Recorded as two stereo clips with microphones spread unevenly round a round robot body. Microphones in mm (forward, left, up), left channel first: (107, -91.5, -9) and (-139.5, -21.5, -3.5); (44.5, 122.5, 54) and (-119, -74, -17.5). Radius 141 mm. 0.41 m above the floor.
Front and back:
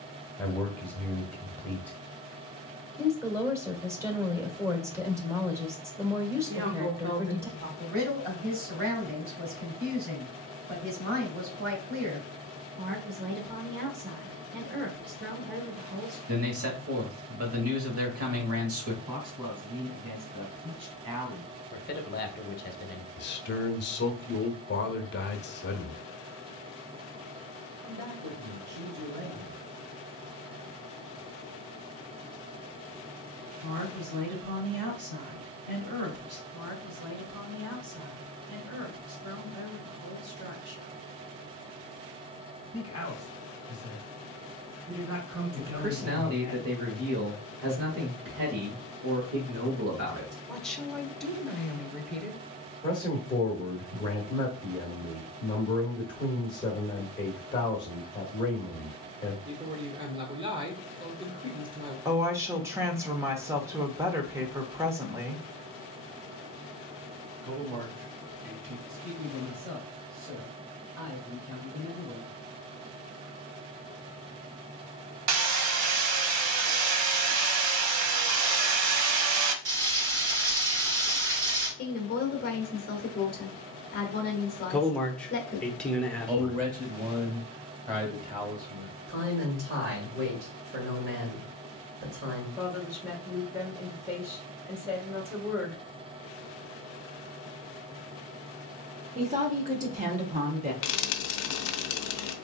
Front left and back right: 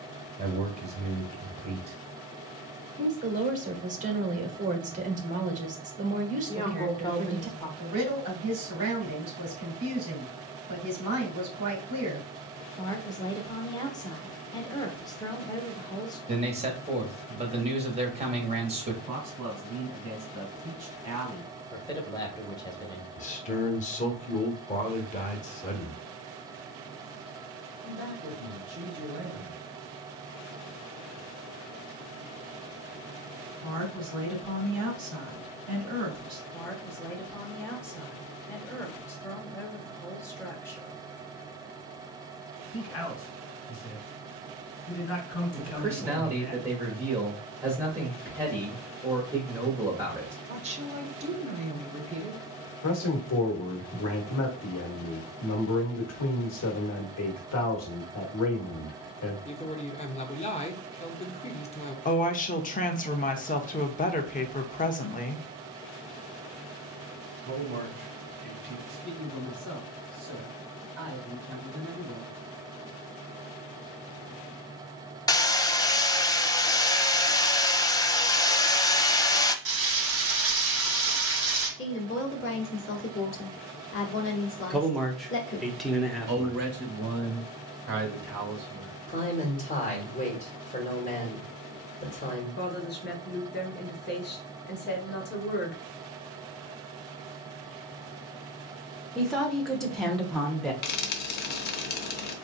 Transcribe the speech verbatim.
My work is nearly complete. Since the lower surface generally affords to entomologists the more The useful uncle character for told me detecting. the riddle of his surroundings was confusing, but his mind was quite clear. Mark was laid upon the outside, and earth was thrown over the whole street. Then they set forth, but the news of their coming ran swift. Foxgloves leaned against the peached alley. For a fit of laughter which has been in The stern, sulky old father died sudden. Come back with me, choose your way. Mark was laid upon the outside, and earth was Mark was laid upon the outside, and earth was thrown over the whole structure. Speak out, he said. We did not come to the personality that they reveal has nothing petty or ignoble about it. What shall I do? Naomi repeated. Pressing forward, Grant met the enemy, numbering between seven and eight thousand at Raymond. And the authority of M. Labouillet felt increased to my... Oh, I shall transfer myself to a better paper presently. Total march. Speaking for myself, sir, I have encountered them everywhere. Clean and boil the brains in salted water. Add one onion slice. Total march, eighteen and a half. Oh, wretched one, cried the talisman. Time and tide wait for no man. The time. Father de Smet looked them in the face and said not a word. He thought he could depend upon Becky.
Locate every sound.
0.4 s a man speaking: 95° right, 1.1 m
3.0 s a woman speaking: 120° right, 1.3 m
6.5 s a woman speaking: 135° left, 1.5 m
7.8 s a woman speaking: 140° right, 3 m
12.8 s a woman speaking: 140° left, 0.9 m
16.3 s a man speaking: straight behind, 1.7 m
19.1 s a man speaking: 125° right, 2 m
21.7 s a man speaking: 40° right, 1.0 m
23.2 s a man speaking: 20° right, 0.9 m
27.8 s a man speaking: 160° right, 1.6 m
33.6 s a woman speaking: 150° right, 2.5 m
36.5 s a woman speaking: 140° left, 1.5 m
42.7 s a man speaking: 90° left, 2 m
45.6 s a man speaking: 165° left, 1.4 m
50.5 s a woman speaking: 100° right, 1.1 m
52.8 s a man speaking: 50° left, 1.2 m
59.5 s a man speaking: 120° left, 0.9 m
62.0 s a woman speaking: 100° left, 0.7 m
67.4 s a man speaking: 175° right, 2.5 m
68.9 s a man speaking: 145° right, 2.5 m
75.3 s hammering: 125° left, 0.6 m
79.7 s frying: 165° right, 2 m
81.8 s a woman speaking: 10° left, 1.1 m
84.7 s a man speaking: 90° right, 0.9 m
86.3 s a man speaking: 140° right, 2.5 m
89.1 s a man speaking: 115° left, 1.5 m
92.6 s a woman speaking: 90° left, 1.4 m
99.2 s a woman speaking: 170° left, 1.2 m
100.8 s frying: 10° right, 0.7 m